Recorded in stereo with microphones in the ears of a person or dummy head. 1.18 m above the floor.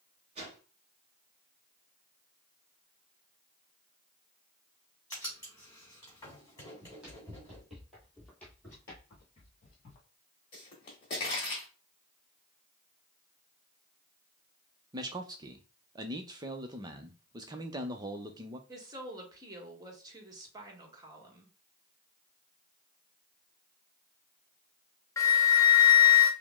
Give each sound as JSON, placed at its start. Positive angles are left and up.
{"t": 0.3, "sound": "a whoosh", "side_deg": -35, "distance_m": 1.6}
{"t": 5.1, "sound": "writing", "side_deg": 15, "distance_m": 3.0}
{"t": 6.8, "sound": "running footsteps", "side_deg": -10, "distance_m": 2.5}
{"t": 10.5, "sound": "a pop", "side_deg": 20, "distance_m": 1.1}
{"t": 14.9, "sound": "a man speaking", "side_deg": -25, "distance_m": 0.6}
{"t": 18.7, "sound": "a woman speaking", "side_deg": -20, "distance_m": 1.4}
{"t": 25.2, "sound": "a flute", "side_deg": 15, "distance_m": 0.5}